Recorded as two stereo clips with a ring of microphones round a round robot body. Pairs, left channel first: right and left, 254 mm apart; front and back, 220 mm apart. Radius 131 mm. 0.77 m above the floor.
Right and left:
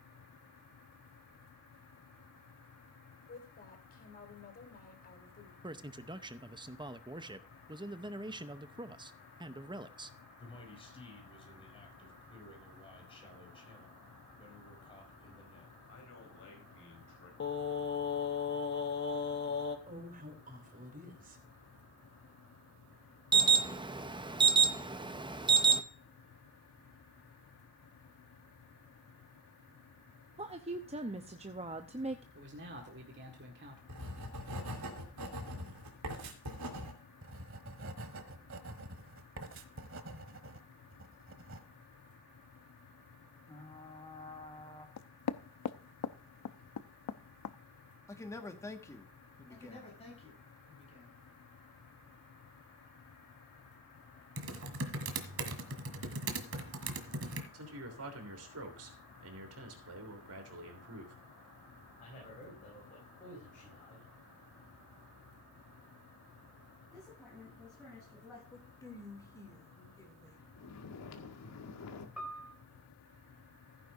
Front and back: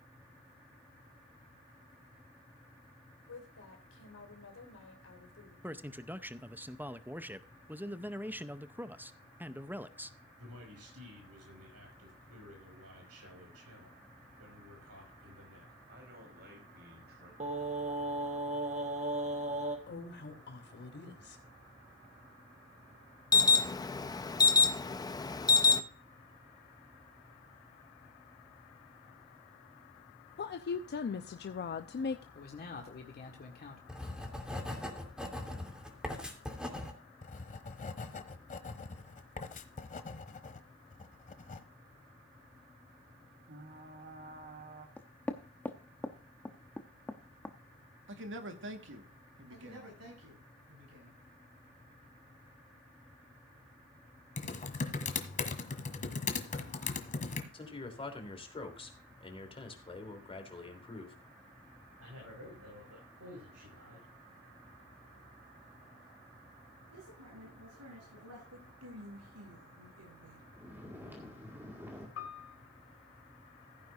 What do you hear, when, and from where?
3.3 s a woman speaking: 35° right, 3.5 m
5.6 s a man speaking: 115° left, 0.7 m
10.4 s a man speaking: 160° right, 5.5 m
15.9 s a man speaking: 130° right, 4 m
17.4 s singing: 125° right, 1.1 m
19.9 s a woman speaking: 35° left, 3 m
23.3 s an alarm: 45° left, 0.8 m
30.4 s a woman speaking: 30° left, 0.7 m
32.4 s a man speaking: 45° left, 1.7 m
33.9 s writing: 95° left, 2.5 m
37.2 s writing: 50° left, 1.2 m
43.5 s frying: 155° right, 1.6 m
45.0 s knocking: 85° right, 0.7 m
48.1 s a man speaking: 165° right, 1.4 m
49.5 s a man speaking: 155° right, 7.5 m
54.4 s typing on a keyboard: 55° left, 1.7 m
57.5 s a man speaking: 65° left, 3 m
62.0 s a man speaking: 150° right, 6 m
66.9 s a woman speaking: 175° right, 8.5 m
68.5 s a woman speaking: 165° right, 3 m
70.6 s snoring: 100° right, 1.8 m
72.2 s a piano: 5° left, 4 m